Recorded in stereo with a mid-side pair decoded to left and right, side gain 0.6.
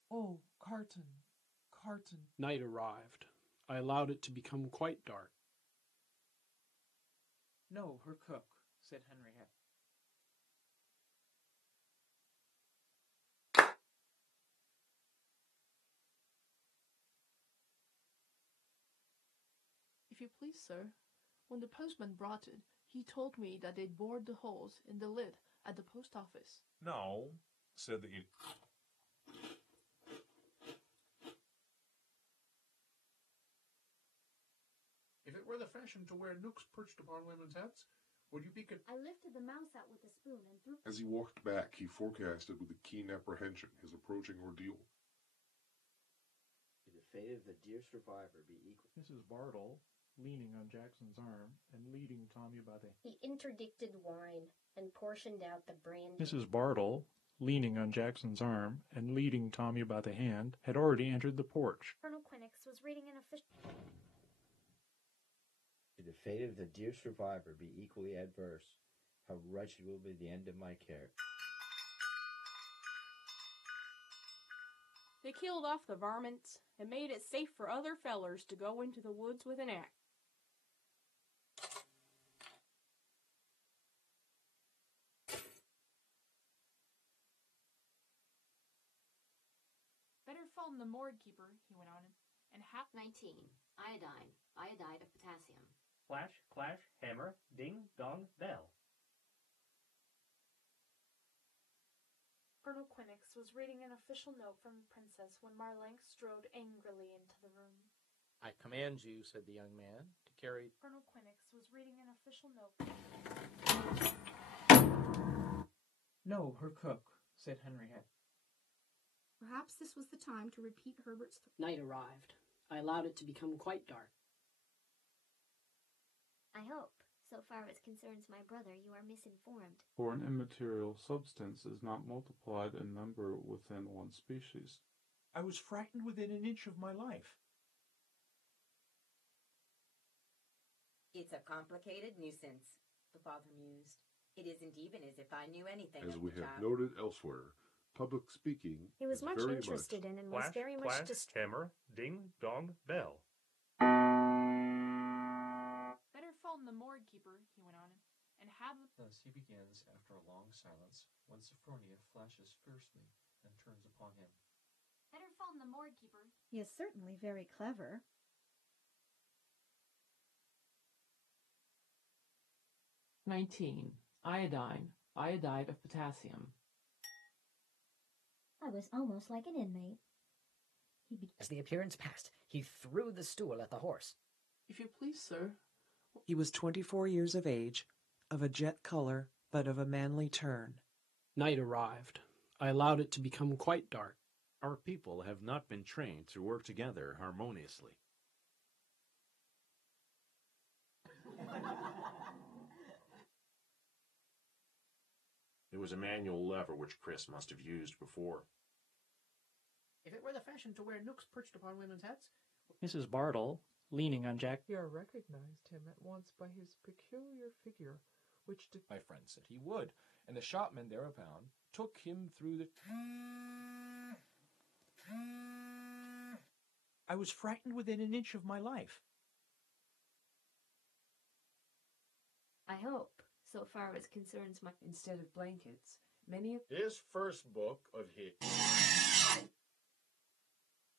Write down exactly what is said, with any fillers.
Oh, Carton, Carton. Night arrived. I allowed it to become quite dark. No, her cook, said Henriette. If you please, sir, when the postman brought it, he told me that they'd bored the holes in the lid at the post office. No, said the idiot. If it were the fashion to wear nooks perched upon women's hats, would you be con- I lifted the mouse out with a spoon and threw... As he walked back, he forecasted with a keen apprehension his approaching ordeal. May the fate of the dear survivor be equal. Missus Bartle, leaning on Jackson's arm and leading Tommy by the... He interdicted wine and portioned out the brandy. Missus Bartle, leaning on Jackson's arm and leading Tommy by the hand, had already entered the porch. Colonel Quinnox was reading an official... May the fate of the dear survivor be equally adverse. How wretched will be the end of my care. They killed off the varmints and made it safe for other fellers to go into the woods with an axe. Better phone the morgue keeper, he went on, and half nineteen. Iodine. Iodide of potassium. Flash, clash, hammer, ding, dong, bell. Colonel Quinnox was reading an official note from the princess when Marlanx strode angrily into the room. I command you, said the young man, to carry... Colonel Quinnox was reading an official note. No, her cook, said Henriette. Perhaps this was the time to repeat Herbert's... Th- Night arrived. I allowed it to become quite dark. I hope, so far as concerns my brother, you are misinformed. For an immaterial substance is not multiplied in number within one species. I was frightened within an inch of my life. It's a complicated nuisance, the father mused. It isn't even as if I knew anything As of we the have job. Noted elsewhere, public speaking He was much interested much in and flash, was very flash, much distracted. Hammer, ding, dong, bell. Phone the morgue keeper, he went on, and have... Thus he begins after a long silence, when Sophronia flashes fiercely and turns upon him. Better phone the morgue keeper. He is certainly very clever. Nineteen. Iodine. Iodide of potassium. I was almost like an inmate. He be- As the appearance passed, he threw the stool at the horse. If you please, sir... He was twenty-four years of age, of a jet color, but of a manly turn. Night arrived. I allowed it to become quite dark. Our people have not been trained to work together harmoniously. There was a manual lever which Chris must have used before. If it were the fashion to wear nooks perched upon women's hats... Missus Bartle... leaning on Jack. Pierre recognized him at once by his peculiar figure, which did... My friend said he would, and the shopman thereupon took him through the... I was frightened within an inch of my life. I hope, so far as concerns my... Instead of blankets, many of... His first book of his...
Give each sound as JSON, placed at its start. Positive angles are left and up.
{"t": 0.1, "sound": "a woman speaking", "azimuth_deg": 5, "distance_m": 1.7}
{"t": 2.4, "sound": "a man speaking", "azimuth_deg": 5, "distance_m": 0.7}
{"t": 7.7, "sound": "a woman speaking", "azimuth_deg": 35, "distance_m": 1.2}
{"t": 13.5, "sound": "a clap", "azimuth_deg": 0, "distance_m": 0.8}
{"t": 20.1, "sound": "a woman speaking", "azimuth_deg": 45, "distance_m": 0.9}
{"t": 26.8, "sound": "a man speaking", "azimuth_deg": -5, "distance_m": 1.2}
{"t": 28.3, "sound": "chewing", "azimuth_deg": 65, "distance_m": 2.0}
{"t": 35.2, "sound": "a man speaking", "azimuth_deg": 60, "distance_m": 2.5}
{"t": 38.9, "sound": "a woman speaking", "azimuth_deg": 70, "distance_m": 1.9}
{"t": 40.9, "sound": "a man speaking", "azimuth_deg": 40, "distance_m": 1.5}
{"t": 46.9, "sound": "a man speaking", "azimuth_deg": 35, "distance_m": 2.0}
{"t": 49.0, "sound": "a man speaking", "azimuth_deg": 60, "distance_m": 0.8}
{"t": 53.0, "sound": "a woman speaking", "azimuth_deg": 15, "distance_m": 2.0}
{"t": 56.2, "sound": "a man speaking", "azimuth_deg": 35, "distance_m": 0.5}
{"t": 62.0, "sound": "a woman speaking", "azimuth_deg": -10, "distance_m": 0.9}
{"t": 63.5, "sound": "a whoosh", "azimuth_deg": 30, "distance_m": 1.5}
{"t": 66.0, "sound": "a man speaking", "azimuth_deg": 0, "distance_m": 2.5}
{"t": 71.2, "sound": "a doorbell", "azimuth_deg": 15, "distance_m": 1.1}
{"t": 75.2, "sound": "a woman speaking", "azimuth_deg": 25, "distance_m": 1.0}
{"t": 81.6, "sound": "cutlery clinking", "azimuth_deg": 30, "distance_m": 1.7}
{"t": 85.3, "sound": "a gunshot", "azimuth_deg": 55, "distance_m": 3.0}
{"t": 90.3, "sound": "a woman speaking", "azimuth_deg": 50, "distance_m": 1.2}
{"t": 92.9, "sound": "a woman speaking", "azimuth_deg": 50, "distance_m": 2.5}
{"t": 96.1, "sound": "a man speaking", "azimuth_deg": 55, "distance_m": 1.7}
{"t": 102.6, "sound": "a woman speaking", "azimuth_deg": 50, "distance_m": 3.0}
{"t": 108.4, "sound": "a man speaking", "azimuth_deg": -20, "distance_m": 0.7}
{"t": 110.8, "sound": "a woman speaking", "azimuth_deg": 40, "distance_m": 2.5}
{"t": 112.8, "sound": "a door slam", "azimuth_deg": 55, "distance_m": 0.7}
{"t": 116.2, "sound": "a woman speaking", "azimuth_deg": 10, "distance_m": 1.8}
{"t": 119.4, "sound": "a woman speaking", "azimuth_deg": -5, "distance_m": 1.7}
{"t": 121.6, "sound": "a man speaking", "azimuth_deg": 50, "distance_m": 2.5}
{"t": 126.5, "sound": "a woman speaking", "azimuth_deg": 35, "distance_m": 1.2}
{"t": 130.0, "sound": "a man speaking", "azimuth_deg": 5, "distance_m": 0.8}
{"t": 135.3, "sound": "a man speaking", "azimuth_deg": 40, "distance_m": 1.4}
{"t": 141.1, "sound": "a woman speaking", "azimuth_deg": 40, "distance_m": 2.0}
{"t": 146.0, "sound": "a man speaking", "azimuth_deg": 10, "distance_m": 0.7}
{"t": 149.0, "sound": "a woman speaking", "azimuth_deg": -10, "distance_m": 0.8}
{"t": 150.3, "sound": "a man speaking", "azimuth_deg": -10, "distance_m": 0.9}
{"t": 153.8, "sound": "a piano", "azimuth_deg": -5, "distance_m": 1.5}
{"t": 156.1, "sound": "a woman speaking", "azimuth_deg": 30, "distance_m": 1.3}
{"t": 159.0, "sound": "a man speaking", "azimuth_deg": 65, "distance_m": 2.5}
{"t": 165.1, "sound": "a woman speaking", "azimuth_deg": 55, "distance_m": 3.0}
{"t": 166.5, "sound": "a woman speaking", "azimuth_deg": 10, "distance_m": 0.6}
{"t": 173.3, "sound": "a woman speaking", "azimuth_deg": 60, "distance_m": 0.7}
{"t": 177.0, "sound": "a clink", "azimuth_deg": 70, "distance_m": 2.5}
{"t": 178.6, "sound": "a woman speaking", "azimuth_deg": 10, "distance_m": 1.9}
{"t": 181.4, "sound": "a man speaking", "azimuth_deg": -30, "distance_m": 0.7}
{"t": 184.7, "sound": "a woman speaking", "azimuth_deg": 30, "distance_m": 1.8}
{"t": 186.3, "sound": "a woman speaking", "azimuth_deg": 0, "distance_m": 0.6}
{"t": 191.4, "sound": "a man speaking", "azimuth_deg": -25, "distance_m": 0.5}
{"t": 194.6, "sound": "a man speaking", "azimuth_deg": -25, "distance_m": 0.5}
{"t": 201.1, "sound": "laughter", "azimuth_deg": -30, "distance_m": 0.8}
{"t": 205.7, "sound": "a man speaking", "azimuth_deg": 25, "distance_m": 1.6}
{"t": 210.1, "sound": "a man speaking", "azimuth_deg": 60, "distance_m": 1.7}
{"t": 212.8, "sound": "a man speaking", "azimuth_deg": 10, "distance_m": 0.6}
{"t": 214.7, "sound": "a woman speaking", "azimuth_deg": -25, "distance_m": 0.7}
{"t": 218.9, "sound": "a man speaking", "azimuth_deg": -40, "distance_m": 0.7}
{"t": 222.8, "sound": "a phone buzzing", "azimuth_deg": 20, "distance_m": 0.6}
{"t": 227.1, "sound": "a man speaking", "azimuth_deg": 50, "distance_m": 0.6}
{"t": 232.7, "sound": "a woman speaking", "azimuth_deg": 60, "distance_m": 1.2}
{"t": 234.8, "sound": "a woman speaking", "azimuth_deg": 60, "distance_m": 1.3}
{"t": 236.7, "sound": "a man speaking", "azimuth_deg": 10, "distance_m": 1.5}
{"t": 238.4, "sound": "a zipper", "azimuth_deg": -45, "distance_m": 0.7}